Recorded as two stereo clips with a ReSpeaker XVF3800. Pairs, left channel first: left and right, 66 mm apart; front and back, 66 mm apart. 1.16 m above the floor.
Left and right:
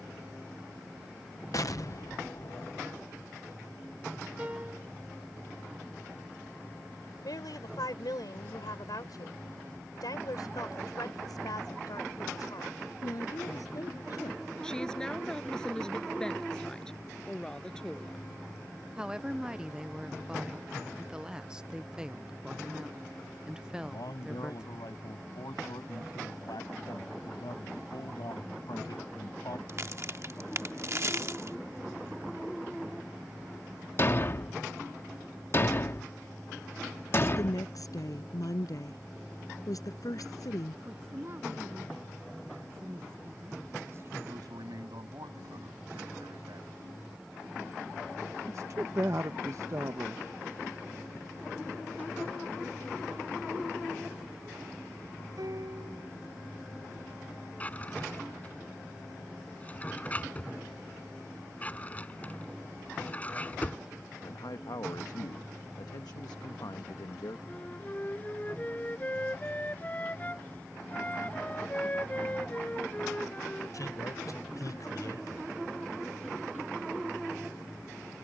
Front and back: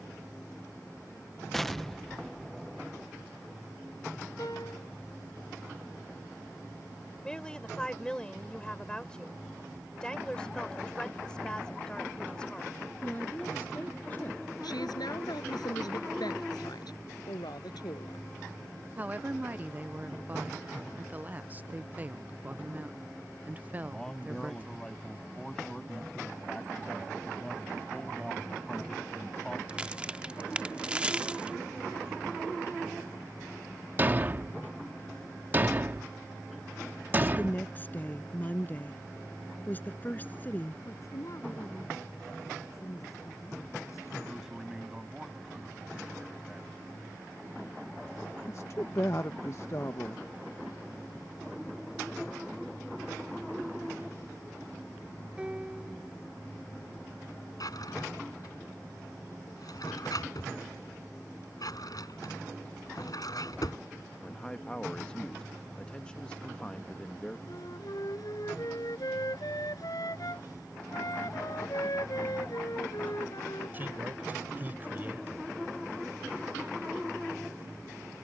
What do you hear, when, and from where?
1.5 s an explosion: 85° left
4.4 s a piano: 25° right
7.2 s a woman speaking: 75° left
13.0 s a woman speaking: 65° left
14.6 s a woman speaking: 10° left
19.0 s a woman speaking: 150° right
23.8 s a man speaking: 80° left
29.7 s a crack: 115° right
34.0 s a thud: 130° left
37.4 s a woman speaking: 65° left
40.9 s a woman speaking: 40° right
44.3 s a man speaking: 100° right
48.5 s a woman speaking: 50° right
55.4 s a piano: 105° right
57.6 s a drawer: 25° left
64.2 s a man speaking: 75° left
67.5 s a flute: 25° left
73.7 s a man speaking: 120° left